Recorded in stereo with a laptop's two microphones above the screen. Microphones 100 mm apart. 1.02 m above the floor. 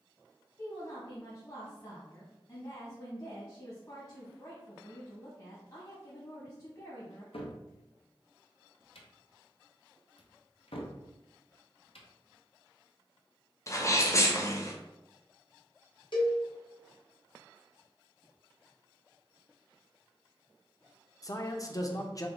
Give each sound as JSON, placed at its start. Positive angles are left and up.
{"t": 0.6, "sound": "a woman speaking", "side_deg": 35, "distance_m": 1.2}
{"t": 7.3, "sound": "a cupboard door", "side_deg": 70, "distance_m": 0.6}
{"t": 13.7, "sound": "a sneeze", "side_deg": 30, "distance_m": 0.8}
{"t": 16.1, "sound": "a cowbell", "side_deg": 55, "distance_m": 0.9}
{"t": 21.2, "sound": "a man speaking", "side_deg": 35, "distance_m": 0.6}